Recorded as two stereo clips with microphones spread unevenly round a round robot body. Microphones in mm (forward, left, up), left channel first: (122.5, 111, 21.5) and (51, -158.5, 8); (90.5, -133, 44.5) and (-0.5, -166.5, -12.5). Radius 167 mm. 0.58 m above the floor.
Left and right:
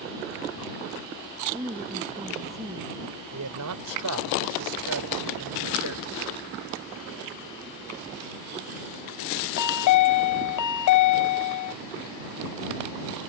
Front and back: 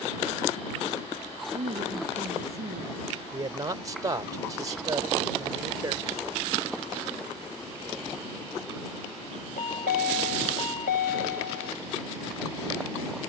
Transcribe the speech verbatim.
Some of it must be in the sand. We have not stopped. Just uh, be careful.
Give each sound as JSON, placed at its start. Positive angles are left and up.
{"t": 1.5, "sound": "a woman speaking", "azimuth_deg": 175}
{"t": 3.3, "sound": "a man speaking", "azimuth_deg": -135}
{"t": 9.6, "sound": "a chime", "azimuth_deg": 55}